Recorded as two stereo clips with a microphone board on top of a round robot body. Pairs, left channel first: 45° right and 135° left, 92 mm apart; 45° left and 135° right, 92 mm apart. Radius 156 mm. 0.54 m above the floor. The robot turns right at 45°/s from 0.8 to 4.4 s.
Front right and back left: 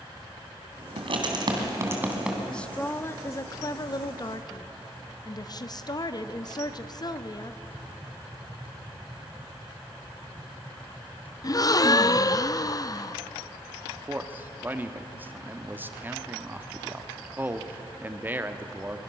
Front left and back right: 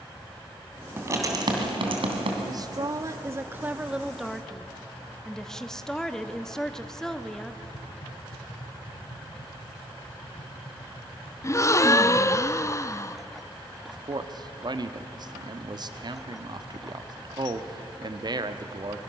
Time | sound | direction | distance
1.0 | writing | 160° left | 3 m
2.5 | a woman speaking | 125° right | 1.3 m
7.6 | tapping | 65° left | 2.5 m
11.4 | a gasp | 5° right | 0.9 m
13.9 | a man speaking | 160° right | 1.4 m